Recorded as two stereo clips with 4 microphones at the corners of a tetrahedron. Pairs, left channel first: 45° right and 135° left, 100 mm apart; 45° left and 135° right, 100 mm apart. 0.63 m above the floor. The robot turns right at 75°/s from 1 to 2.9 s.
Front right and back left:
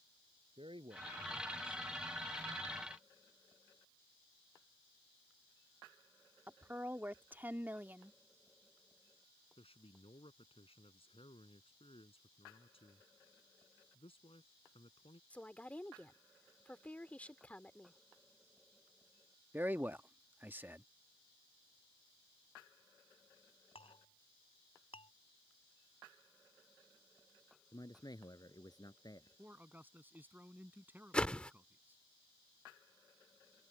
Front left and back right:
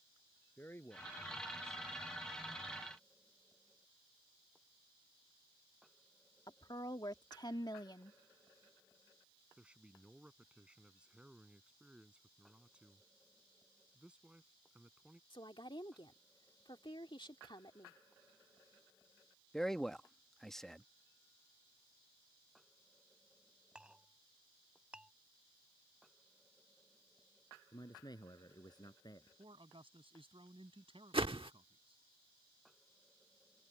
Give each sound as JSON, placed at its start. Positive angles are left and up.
{"t": 0.6, "sound": "a man speaking", "azimuth_deg": 115}
{"t": 6.5, "sound": "a woman speaking", "azimuth_deg": 70}
{"t": 9.6, "sound": "a man speaking", "azimuth_deg": -55}
{"t": 15.3, "sound": "a woman speaking", "azimuth_deg": 30}
{"t": 19.5, "sound": "a man speaking", "azimuth_deg": 125}
{"t": 23.8, "sound": "a clink", "azimuth_deg": -55}
{"t": 27.7, "sound": "a man speaking", "azimuth_deg": 0}
{"t": 29.4, "sound": "a man speaking", "azimuth_deg": -155}
{"t": 31.1, "sound": "a whoosh", "azimuth_deg": -125}